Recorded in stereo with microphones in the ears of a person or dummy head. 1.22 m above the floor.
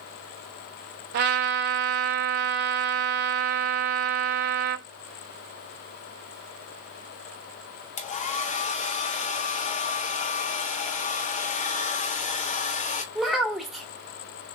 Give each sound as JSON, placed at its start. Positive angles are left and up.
{"t": 1.1, "sound": "a trumpet", "side_deg": -50, "distance_m": 0.7}
{"t": 8.0, "sound": "a hair dryer", "side_deg": 35, "distance_m": 0.9}
{"t": 13.2, "sound": "a child speaking", "side_deg": -5, "distance_m": 2.0}